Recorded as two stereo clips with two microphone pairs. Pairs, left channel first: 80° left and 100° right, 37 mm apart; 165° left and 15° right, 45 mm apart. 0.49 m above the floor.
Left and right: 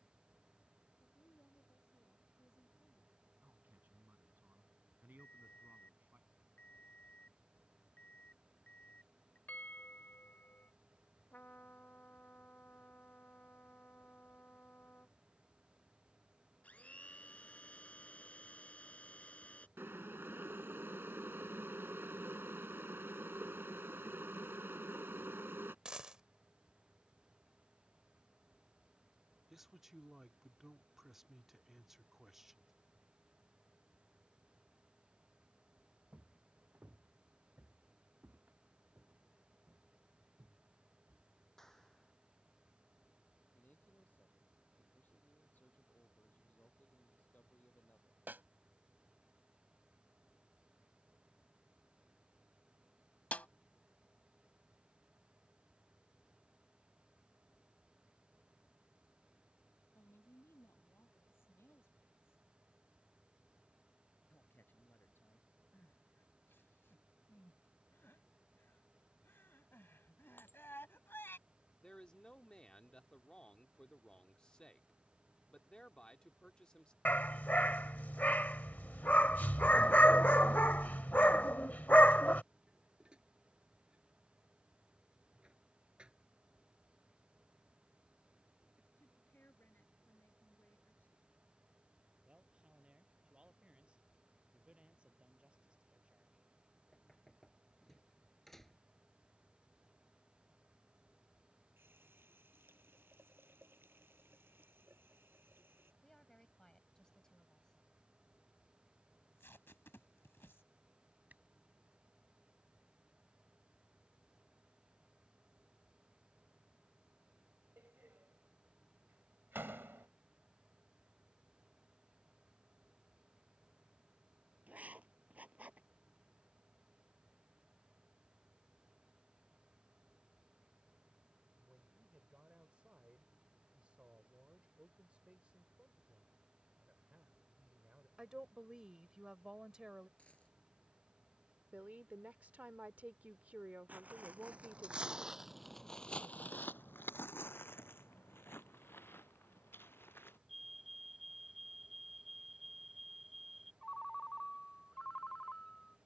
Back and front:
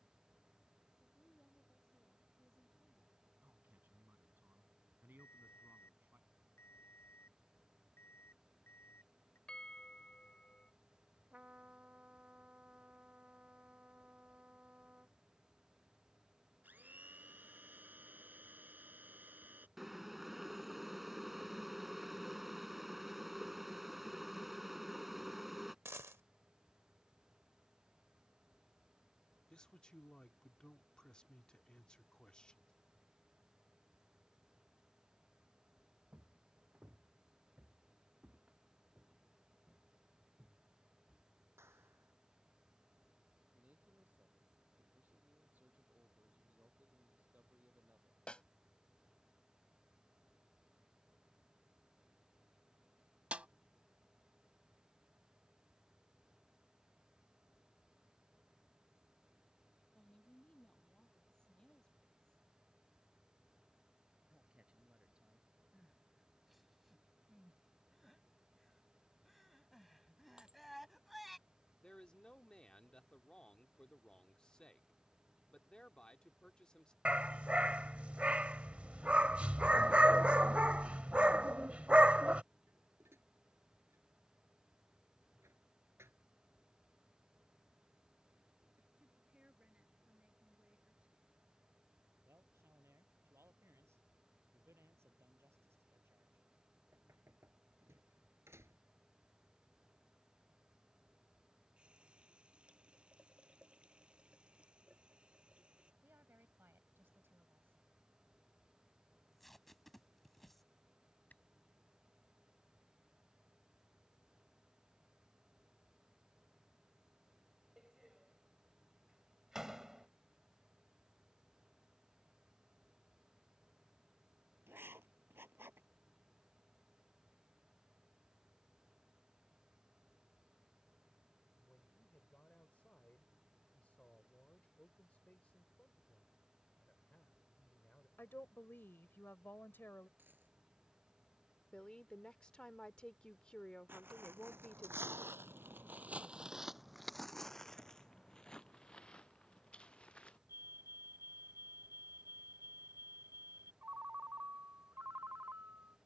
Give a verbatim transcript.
Every rung of that door will be free. Oh, Captain muttered Tom, and he opened the throttle quietly. Guess what you like, but don't press me to answer questions. In eighteen oh seven, the persevering search of Olbers resulted in the discovery of another. Only we need not walk at a snail's pace. Oh, Captain muttered Tom. There is no man doth a wrong for the wrong's sake, but thereby to purchase himself. To prepare rennet for making whey or cheese. Well, Challoner, to all appearance, your good aunts have done justice to their charge. We are very quiet, just the two of us. When he had got outside, he saw a large open space in front of him, and a path leading out of it. I don't believe you have voluntarily... Billy, the next time I take you curio hunting, it won't be to...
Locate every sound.
1.0 s a woman speaking: 95° left
3.4 s a man speaking: 55° right
5.2 s a ringtone: 135° left
9.5 s a bell: 100° left
11.3 s a trumpet: 45° left
16.6 s a blender: 30° left
19.8 s boiling: 100° right
25.9 s a dropped coin: 30° right
29.5 s a man speaking: 160° right
36.1 s footsteps: 55° right; by 41.3 s 80° right
41.6 s a clap: 5° left
43.5 s a man speaking: 40° left
48.3 s a snare drum: 125° right
53.3 s a snare drum: 40° left
60.0 s a woman speaking: 95° left
64.3 s a man speaking: 55° left
65.7 s crying: 75° left
70.4 s breaking glass: 55° left
71.8 s a man speaking: 125° left
77.0 s a dog barking: 45° left
82.7 s dishes clattering: 30° right
89.0 s a woman speaking: 50° left
92.2 s a man speaking: 35° right
96.9 s knocking: straight ahead
101.8 s a running tap: 80° right
106.0 s a woman speaking: 15° left
109.1 s tape being pulled: 80° left
111.3 s a camera shutter: 140° right
117.8 s a door slam: 90° right
124.7 s writing: 45° right
131.5 s a man speaking: 145° right
138.2 s a woman speaking: 160° right
140.2 s a dropped coin: 30° left
141.7 s a woman speaking: 130° right
143.9 s footsteps: 50° right; by 150.4 s 100° left
150.5 s a fire alarm: straight ahead
153.8 s a ringtone: 15° left